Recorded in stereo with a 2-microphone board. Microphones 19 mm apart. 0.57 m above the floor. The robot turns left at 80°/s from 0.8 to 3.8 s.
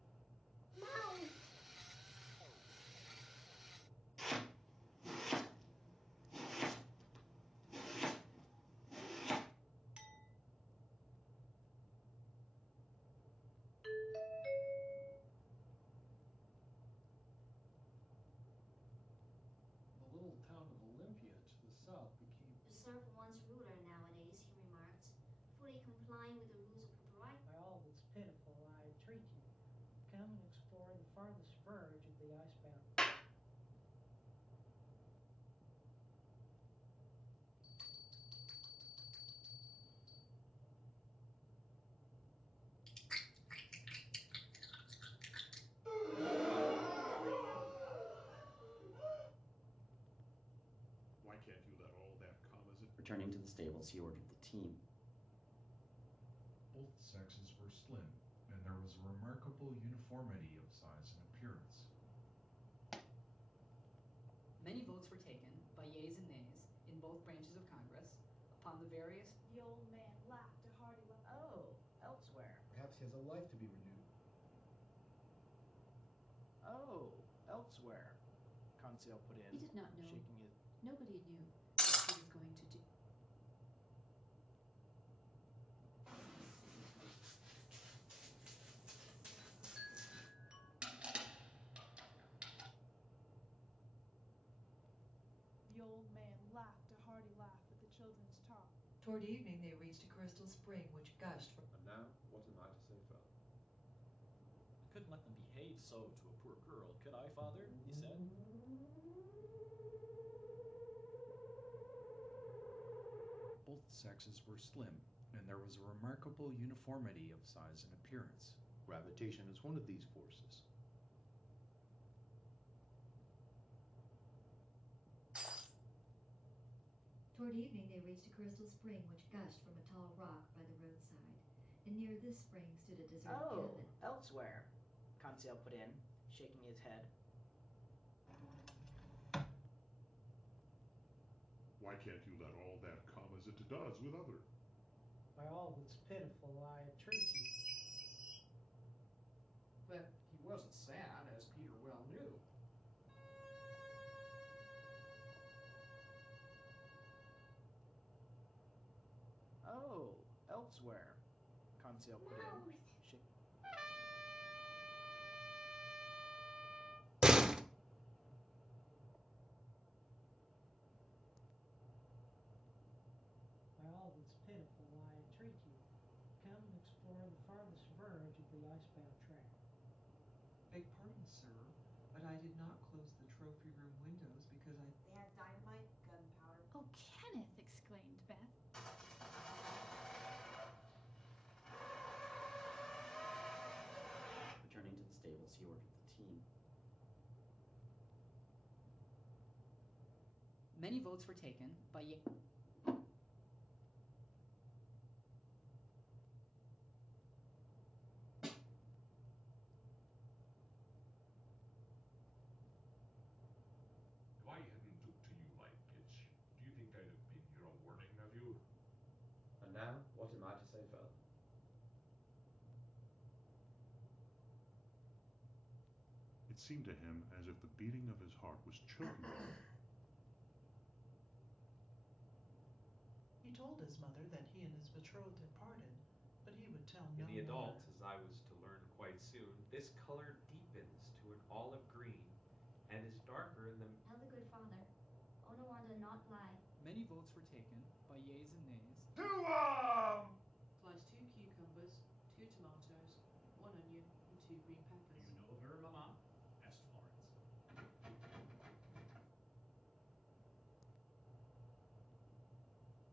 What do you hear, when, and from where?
0.7 s a child speaking: 110° left, 1.1 m; by 1.5 s 50° left, 1.1 m
4.2 s chopping: 10° left (ahead or behind), 2.5 m
10.0 s a clink: 65° right (ahead or behind), 1.0 m
13.8 s a doorbell: 15° left (ahead or behind), 1.6 m
20.0 s a man speaking: 30° right (ahead or behind), 3.5 m
22.6 s a woman speaking: 15° right (ahead or behind), 5 m
27.4 s a man speaking: 55° right (ahead or behind), 2.5 m
33.0 s a clap: 40° left (ahead or behind), 0.9 m
37.6 s a bell: 35° right (ahead or behind), 3.5 m
42.9 s chewing: 35° left (ahead or behind), 1.5 m
45.9 s a gasp: 25° right (ahead or behind), 2 m
51.2 s a man speaking: 10° left (ahead or behind), 1.1 m
53.0 s a man speaking: 25° left (ahead or behind), 0.9 m
56.7 s a man speaking: 50° right (ahead or behind), 2.5 m
62.9 s a pop: 5° right (ahead or behind), 0.9 m
64.6 s a man speaking: 65° left (ahead or behind), 1.6 m
69.4 s a woman speaking: 25° left (ahead or behind), 2.5 m
71.2 s a man speaking: 60° right (ahead or behind), 1.8 m
72.7 s a man speaking: 70° left (ahead or behind), 1.9 m
76.6 s a man speaking: 5° left (ahead or behind), 0.9 m
79.5 s a woman speaking: centre (ahead or behind), 1.2 m
81.8 s breaking glass: 55° left (ahead or behind), 1.4 m
86.1 s running footsteps: 40° right (ahead or behind), 4.5 m; by 90.3 s 55° right (ahead or behind), 1.2 m
89.4 s a chime: 35° right (ahead or behind), 2.5 m
90.8 s crushing: 80° right, 1.9 m
95.7 s a woman speaking: 20° right (ahead or behind), 0.8 m
99.0 s a woman speaking: 20° right (ahead or behind), 2.5 m
101.7 s a man speaking: 10° left (ahead or behind), 1.5 m
104.8 s a man speaking: centre (ahead or behind), 1.1 m
107.4 s a whoosh: 65° left (ahead or behind), 0.5 m
113.7 s a man speaking: 25° left (ahead or behind), 0.6 m
118.9 s a man speaking: 5° left (ahead or behind), 1.0 m
125.3 s breaking glass: 75° right (ahead or behind), 1.5 m
127.3 s a woman speaking: 65° right (ahead or behind), 3.5 m
133.2 s a man speaking: 50° left (ahead or behind), 1.3 m
138.3 s a sliding door: 15° left (ahead or behind), 0.6 m
141.8 s a man speaking: 20° left (ahead or behind), 0.9 m
145.4 s a man speaking: 45° left (ahead or behind), 2 m
147.1 s a chime: 30° right (ahead or behind), 1.0 m
149.9 s a man speaking: 30° right (ahead or behind), 3.5 m
153.1 s a violin: 35° right (ahead or behind), 1.1 m
159.6 s a man speaking: 35° right (ahead or behind), 0.7 m
162.2 s a child speaking: 55° left (ahead or behind), 1.7 m
163.6 s a trumpet: 40° right (ahead or behind), 0.7 m
167.2 s a door slam: 40° right (ahead or behind), 0.7 m
173.8 s a man speaking: 20° right (ahead or behind), 4 m
180.7 s a woman speaking: 45° right (ahead or behind), 3.5 m
185.0 s a woman speaking: 10° right (ahead or behind), 5 m
186.7 s a woman speaking: 10° left (ahead or behind), 0.6 m
188.7 s sawing: 35° left (ahead or behind), 2.5 m
194.6 s a man speaking: 15° right (ahead or behind), 1.7 m
200.8 s a man speaking: 40° left (ahead or behind), 0.8 m
202.3 s dishes clattering: 30° left (ahead or behind), 0.6 m
208.4 s a snare drum: 15° right (ahead or behind), 3.5 m
214.4 s a man speaking: 50° right (ahead or behind), 4.5 m
219.6 s a man speaking: 70° right (ahead or behind), 1.9 m
226.5 s a man speaking: 10° right (ahead or behind), 0.7 m
229.0 s throat clearing: 70° left (ahead or behind), 2.5 m
233.4 s a woman speaking: 15° right (ahead or behind), 2 m
237.2 s a man speaking: 5° left (ahead or behind), 1.9 m
244.1 s a woman speaking: 20° right (ahead or behind), 4.5 m
246.8 s a man speaking: 30° left (ahead or behind), 0.6 m
249.2 s a shout: 20° right (ahead or behind), 1.5 m
250.8 s a woman speaking: 45° right (ahead or behind), 4 m
255.1 s a man speaking: 20° right (ahead or behind), 5 m
257.7 s a rattle: 50° right (ahead or behind), 3 m